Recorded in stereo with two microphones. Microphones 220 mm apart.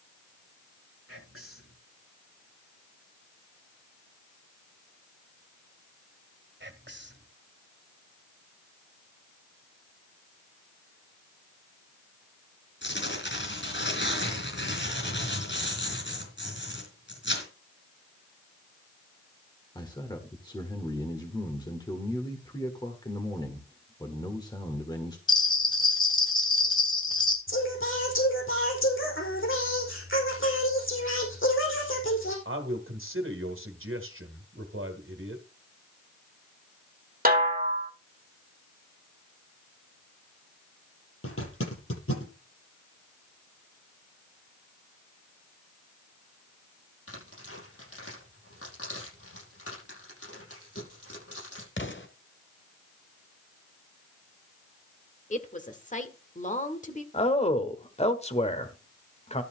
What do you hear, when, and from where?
1.1 s whispering: 80° left, 5 m
6.6 s whispering: 55° right (ahead or behind), 1.7 m
12.8 s tearing paper: 55° left (ahead or behind), 4 m
19.8 s a man speaking: 20° left (ahead or behind), 1.5 m
25.3 s a bell: 20° left (ahead or behind), 1.7 m
27.5 s singing: 65° left (ahead or behind), 4.5 m
32.5 s a man speaking: 60° right (ahead or behind), 1.6 m
37.2 s a snare drum: 40° right (ahead or behind), 1.7 m
41.2 s a zipper: 75° left (ahead or behind), 9.5 m
47.1 s tearing paper: 85° left, 7 m
51.8 s an explosion: 60° left (ahead or behind), 1.5 m
55.3 s a woman speaking: 35° left (ahead or behind), 1.5 m
57.1 s a man speaking: 30° left (ahead or behind), 1.4 m